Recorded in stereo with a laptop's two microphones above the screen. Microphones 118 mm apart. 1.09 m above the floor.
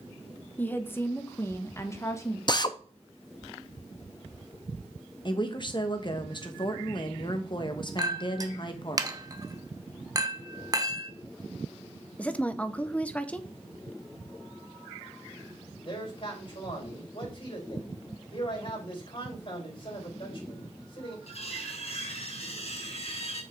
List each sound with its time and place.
0.6 s a woman speaking: 15° left (ahead or behind), 0.9 m; by 2.4 s 25° left (ahead or behind), 1.8 m
2.5 s a drill: 40° left (ahead or behind), 0.6 m
5.2 s a woman speaking: 40° left (ahead or behind), 1.0 m
8.0 s a clink: 30° right (ahead or behind), 0.6 m
12.2 s a woman speaking: 10° left (ahead or behind), 0.6 m
15.8 s a man speaking: 45° left (ahead or behind), 4 m
21.3 s cutlery clinking: 60° left (ahead or behind), 1.1 m